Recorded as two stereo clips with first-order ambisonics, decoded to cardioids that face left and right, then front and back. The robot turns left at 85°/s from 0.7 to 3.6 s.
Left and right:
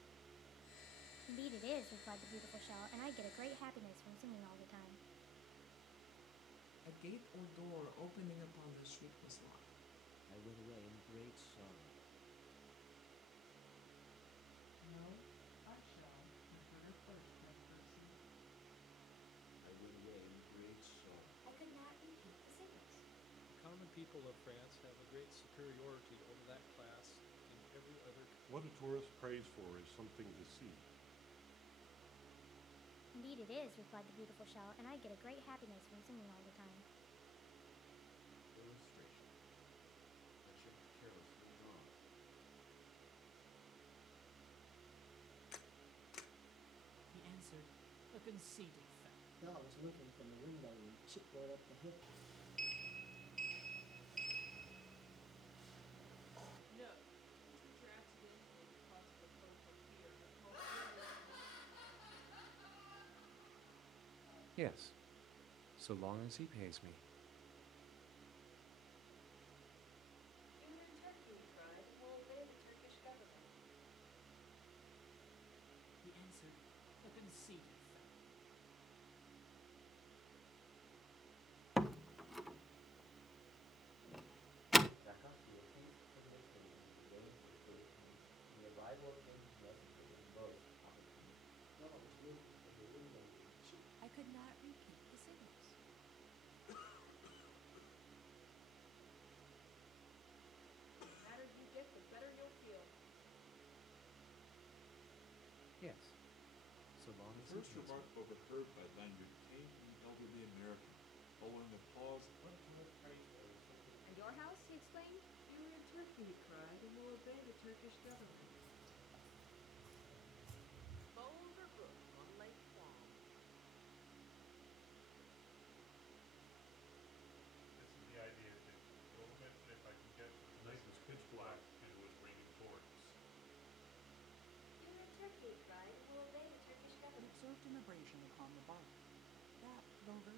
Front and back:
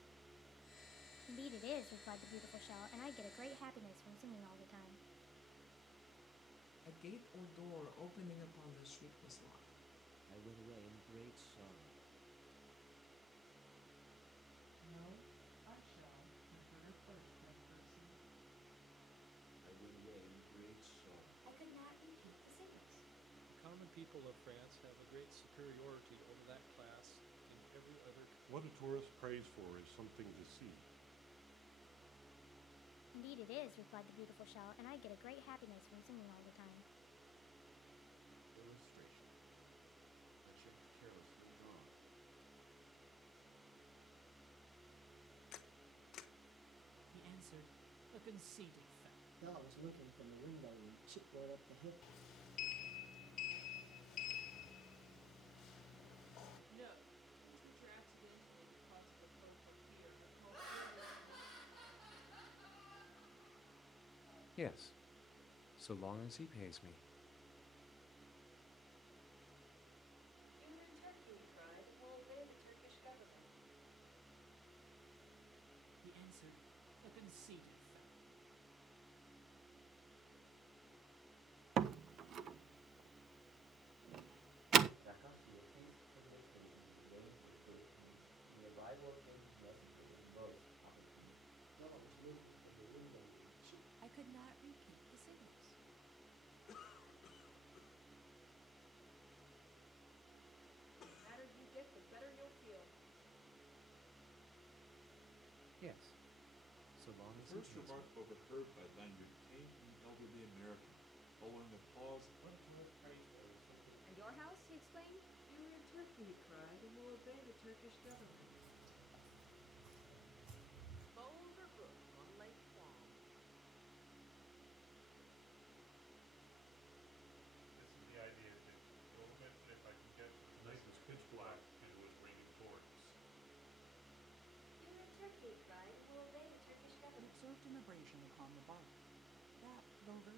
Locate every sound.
1.3 s a woman speaking: 80° left, 0.8 m; by 5.0 s 115° right, 0.8 m
6.8 s a woman speaking: 75° left, 2.5 m
10.3 s a man speaking: 140° left, 0.6 m
14.8 s a woman speaking: 120° left, 2.5 m
19.6 s a man speaking: 95° left, 2.5 m
21.4 s a woman speaking: 160° left, 7.5 m
23.5 s a man speaking: 150° left, 0.7 m
28.5 s a man speaking: 160° right, 0.9 m
33.1 s a woman speaking: 15° left, 0.6 m
38.5 s a man speaking: 150° left, 1.4 m
45.5 s a camera shutter: 45° left, 0.9 m
47.1 s a man speaking: 145° right, 0.7 m
49.4 s a man speaking: 175° left, 2 m
52.0 s a sliding door: straight ahead, 1.8 m
56.7 s a woman speaking: 175° right, 3.5 m
60.5 s laughter: 120° left, 5.5 m
64.6 s a man speaking: 70° right, 0.5 m
70.6 s a woman speaking: 160° left, 8.5 m
76.0 s a man speaking: 160° left, 2.5 m
81.8 s a door slam: 175° left, 0.5 m
85.0 s a man speaking: 155° left, 8.5 m
91.8 s a man speaking: 175° right, 6 m
94.0 s a woman speaking: 120° right, 0.7 m
96.7 s a cough: 65° left, 1.7 m
101.1 s a woman speaking: 110° left, 3.5 m
105.8 s a man speaking: 155° left, 0.8 m
107.3 s a man speaking: 110° left, 2.5 m
112.4 s a man speaking: 160° left, 7.5 m
114.0 s a woman speaking: 95° left, 0.9 m
115.5 s a woman speaking: 90° left, 3 m
118.0 s footsteps: 175° left, 2.5 m; by 121.0 s 140° right, 4.5 m
121.2 s a woman speaking: 110° right, 1.1 m
127.8 s a man speaking: 175° left, 7.5 m
130.6 s a man speaking: 145° left, 4.5 m
134.8 s a woman speaking: 115° left, 5 m
137.2 s a woman speaking: 125° right, 0.8 m